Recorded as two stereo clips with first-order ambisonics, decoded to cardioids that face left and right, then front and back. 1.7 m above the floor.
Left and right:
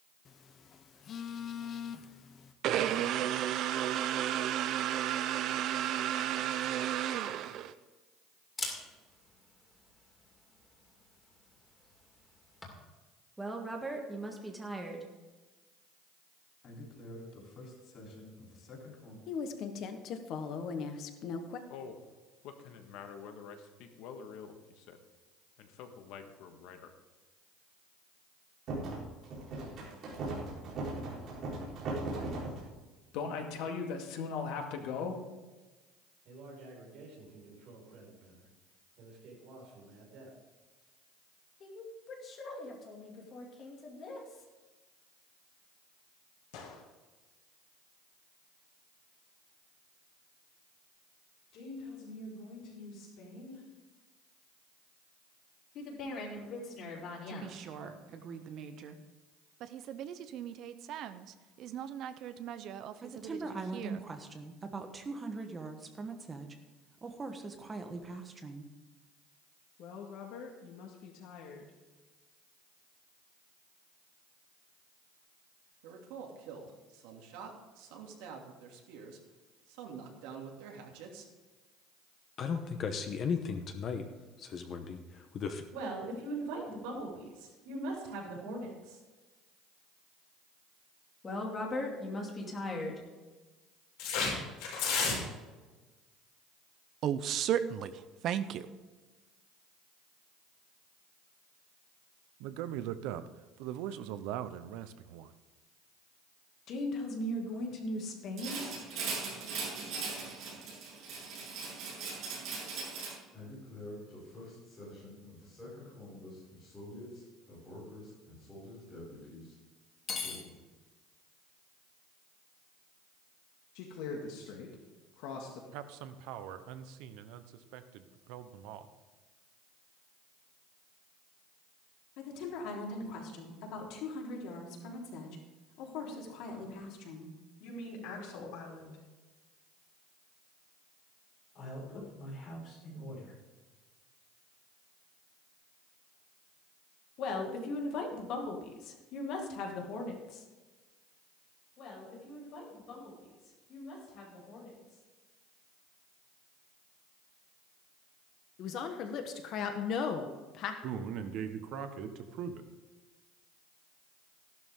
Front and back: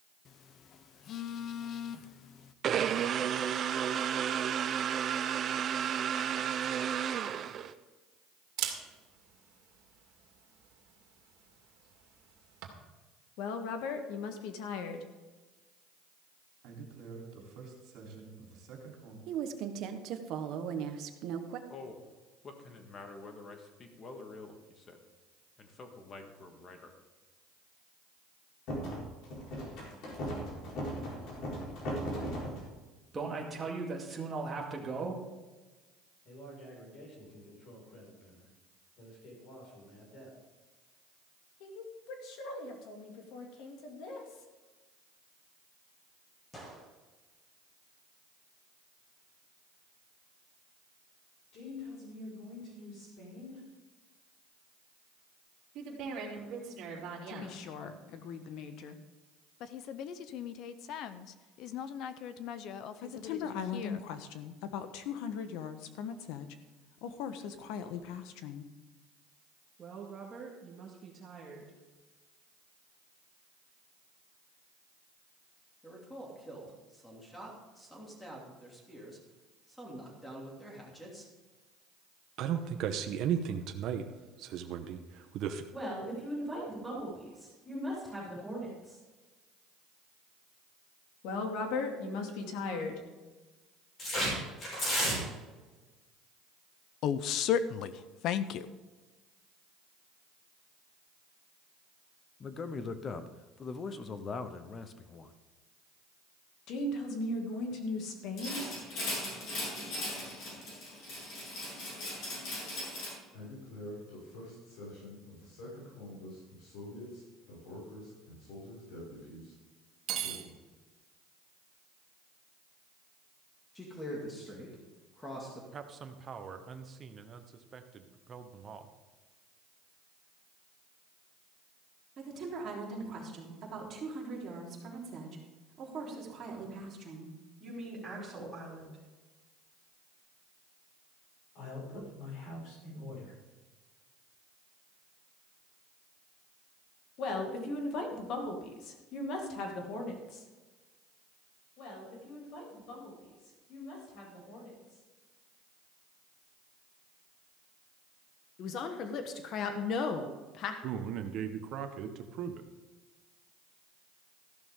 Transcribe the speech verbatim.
Well, Robert, you must be tired. I declared the first session of the second home. He was content to follow and asked no questions. Oh, what can it matter whether I speak well or ill, he said, and felt the light grow brighter. Don't I tell you that soon I'll have to go? A large aggregation can control credit better and escape loss from bad debt. You would surely have told me before it came to this. Jane tells me you're going to New Spain? To the Baron and Ritzner, Vanya. To be sure, agreed the Major. But his ability to imitate sounds is not an accurate measure of his ability to hear. At the timber island in question, about two hundred yards from its edge, a horse is quietly pasturing. Well, Robert, you must be tired. There were twelve killed, some shot, some stabbed with their spears, some knocked down with their hatchets. I don't think I see anything tonight, says Wendy, with a f- Well, if you invite the bumblebees, you must have the hornets. Well, Robert, you must be tired. Oh, certainly. Thank you. Montgomery looked up, for the voice was a loud and rasping one. Jane tells me you're going to New Spain? I declared the first session of the second Congress of Soviets of Workers and Soldiers' Deputies. She cleared the strait, crossed the... Perhaps some power, unseen and unsuspected, propelled them all. By the timber island in question, about two hundred yards from its edge, a horse is quietly pasturing. You mean Axel Island? I'll put my house in order. Well, if you invite the bumblebees, you must have the hornets. Well, if you invite the bumblebees, you must have the hornets. It was on her lips to cry out, no, Pat Boone and Davy Crockett to prove it.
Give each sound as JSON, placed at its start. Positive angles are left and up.
{"t": 0.2, "sound": "a phone buzzing", "azimuth_deg": 40, "distance_m": 0.6}
{"t": 2.6, "sound": "a blender", "azimuth_deg": -125, "distance_m": 0.5}
{"t": 8.6, "sound": "a camera shutter", "azimuth_deg": 170, "distance_m": 2.0}
{"t": 13.4, "sound": "a woman speaking", "azimuth_deg": -5, "distance_m": 1.5}
{"t": 16.6, "sound": "a man speaking", "azimuth_deg": 145, "distance_m": 3.5}
{"t": 19.3, "sound": "a woman speaking", "azimuth_deg": 135, "distance_m": 1.3}
{"t": 21.7, "sound": "a man speaking", "azimuth_deg": 65, "distance_m": 1.5}
{"t": 28.7, "sound": "a rattle", "azimuth_deg": -40, "distance_m": 4.0}
{"t": 33.1, "sound": "a man speaking", "azimuth_deg": 105, "distance_m": 2.0}
{"t": 36.2, "sound": "a man speaking", "azimuth_deg": -45, "distance_m": 5.5}
{"t": 41.6, "sound": "a woman speaking", "azimuth_deg": 30, "distance_m": 2.5}
{"t": 46.5, "sound": "a gunshot", "azimuth_deg": 75, "distance_m": 2.5}
{"t": 51.5, "sound": "a woman speaking", "azimuth_deg": 45, "distance_m": 5.0}
{"t": 55.8, "sound": "a woman speaking", "azimuth_deg": 130, "distance_m": 3.5}
{"t": 57.3, "sound": "a woman speaking", "azimuth_deg": -40, "distance_m": 1.4}
{"t": 59.6, "sound": "a woman speaking", "azimuth_deg": -45, "distance_m": 0.7}
{"t": 63.0, "sound": "a woman speaking", "azimuth_deg": -15, "distance_m": 1.2}
{"t": 69.8, "sound": "a woman speaking", "azimuth_deg": 115, "distance_m": 1.8}
{"t": 75.8, "sound": "a man speaking", "azimuth_deg": -85, "distance_m": 3.0}
{"t": 82.4, "sound": "a man speaking", "azimuth_deg": 140, "distance_m": 0.9}
{"t": 85.7, "sound": "a woman speaking", "azimuth_deg": -95, "distance_m": 5.5}
{"t": 91.2, "sound": "a woman speaking", "azimuth_deg": 20, "distance_m": 2.5}
{"t": 94.0, "sound": "tearing paper", "azimuth_deg": 60, "distance_m": 5.5}
{"t": 97.0, "sound": "a woman speaking", "azimuth_deg": -40, "distance_m": 0.7}
{"t": 102.4, "sound": "a man speaking", "azimuth_deg": -65, "distance_m": 0.8}
{"t": 106.7, "sound": "a woman speaking", "azimuth_deg": 40, "distance_m": 2.5}
{"t": 108.4, "sound": "a rattle", "azimuth_deg": -45, "distance_m": 7.0}
{"t": 113.3, "sound": "a man speaking", "azimuth_deg": 10, "distance_m": 6.5}
{"t": 120.1, "sound": "cutlery clinking", "azimuth_deg": 145, "distance_m": 1.5}
{"t": 123.8, "sound": "a man speaking", "azimuth_deg": 80, "distance_m": 2.0}
{"t": 125.7, "sound": "a man speaking", "azimuth_deg": -110, "distance_m": 1.1}
{"t": 132.2, "sound": "a woman speaking", "azimuth_deg": 120, "distance_m": 3.5}
{"t": 137.6, "sound": "a woman speaking", "azimuth_deg": 95, "distance_m": 5.0}
{"t": 141.6, "sound": "a man speaking", "azimuth_deg": 35, "distance_m": 7.0}
{"t": 147.2, "sound": "a woman speaking", "azimuth_deg": 45, "distance_m": 2.5}
{"t": 151.8, "sound": "a woman speaking", "azimuth_deg": 40, "distance_m": 7.0}
{"t": 158.6, "sound": "a woman speaking", "azimuth_deg": 45, "distance_m": 1.1}
{"t": 160.8, "sound": "a man speaking", "azimuth_deg": -135, "distance_m": 1.3}